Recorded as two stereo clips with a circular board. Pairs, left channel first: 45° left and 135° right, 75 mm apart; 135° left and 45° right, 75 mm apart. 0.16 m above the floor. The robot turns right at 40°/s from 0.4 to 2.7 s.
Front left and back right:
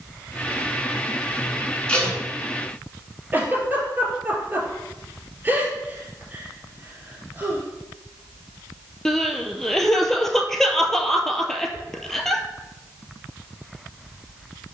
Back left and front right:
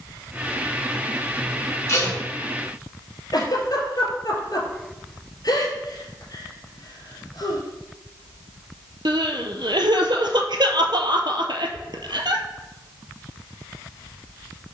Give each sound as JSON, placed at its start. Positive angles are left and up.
{"t": 1.9, "sound": "tape being pulled", "azimuth_deg": 115, "distance_m": 2.0}
{"t": 3.3, "sound": "a giggle", "azimuth_deg": 160, "distance_m": 2.5}
{"t": 9.1, "sound": "crying", "azimuth_deg": -40, "distance_m": 0.8}